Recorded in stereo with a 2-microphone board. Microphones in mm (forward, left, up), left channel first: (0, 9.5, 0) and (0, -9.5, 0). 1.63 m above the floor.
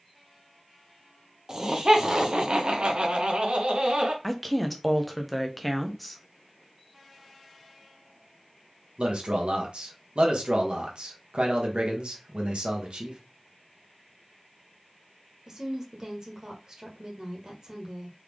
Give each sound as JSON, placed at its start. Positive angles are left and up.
{"t": 1.5, "sound": "laughter", "side_deg": -40, "distance_m": 1.3}
{"t": 4.2, "sound": "a woman speaking", "side_deg": 5, "distance_m": 0.9}
{"t": 9.0, "sound": "a man speaking", "side_deg": -80, "distance_m": 1.3}
{"t": 15.5, "sound": "a woman speaking", "side_deg": -40, "distance_m": 1.4}